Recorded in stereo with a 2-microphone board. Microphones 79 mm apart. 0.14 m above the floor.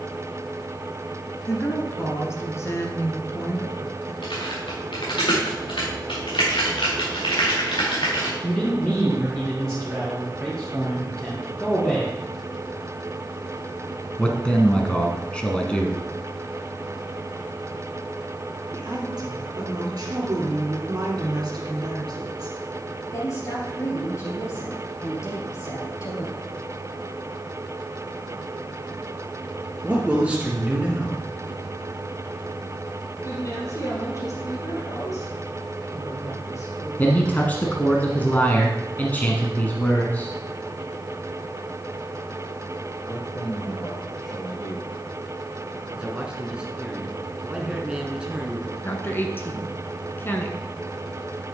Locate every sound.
1.5 s a woman speaking: 35° left (ahead or behind), 1.7 m
4.2 s typing on a keyboard: 85° left, 3.5 m
8.4 s a man speaking: 5° left (ahead or behind), 3.5 m
14.2 s a man speaking: 15° left (ahead or behind), 1.3 m
18.7 s a woman speaking: 60° right (ahead or behind), 3 m
23.1 s a woman speaking: 40° left (ahead or behind), 3.5 m
29.8 s a man speaking: 15° right (ahead or behind), 3 m
33.2 s a woman speaking: 45° left (ahead or behind), 4 m
37.0 s a man speaking: 20° left (ahead or behind), 1.3 m
43.1 s a man speaking: 50° left (ahead or behind), 5 m
46.0 s a man speaking: 15° right (ahead or behind), 2.0 m
48.9 s a woman speaking: 30° left (ahead or behind), 1.3 m